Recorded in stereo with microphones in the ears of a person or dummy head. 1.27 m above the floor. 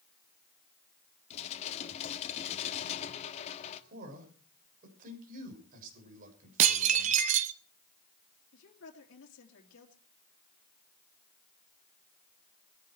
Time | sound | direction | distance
1.3 | dishes clattering | 35° left (ahead or behind) | 1.7 m
3.9 | a man speaking | 45° right (ahead or behind) | 7 m
6.6 | dishes clattering | 40° right (ahead or behind) | 0.8 m
8.5 | a woman speaking | 70° left (ahead or behind) | 3 m